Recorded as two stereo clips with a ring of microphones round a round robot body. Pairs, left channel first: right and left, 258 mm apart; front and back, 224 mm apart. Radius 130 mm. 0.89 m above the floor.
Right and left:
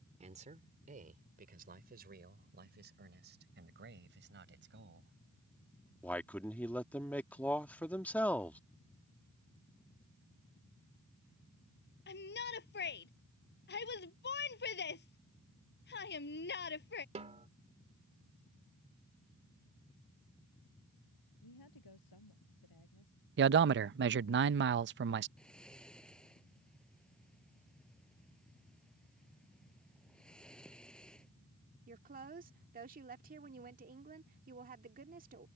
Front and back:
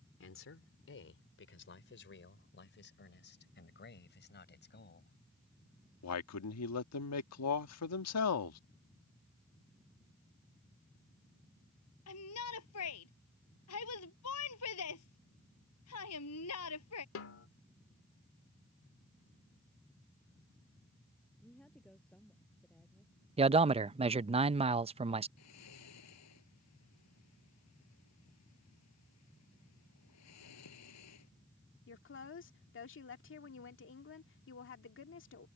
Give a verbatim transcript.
Answer A, because life is real, life is earnest, and the grave is not its goal. Why couldn't he let them make cloth for themselves? I'm not afraid. I was born for this. I am not afraid. You had to go somewhere, said Agnes. The odometer measured nine miles from my... Your clothes, those you left here when you went to England, you will have the goodness to...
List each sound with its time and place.
0.2 s a man speaking: 25° left; by 5.1 s 40° left
6.0 s a man speaking: 5° right
12.1 s a shout: 40° right
17.1 s a snare drum: 25° left
21.4 s a woman speaking: 85° right
23.4 s a man speaking: 120° left
25.4 s snoring: 5° right
31.9 s a woman speaking: 30° left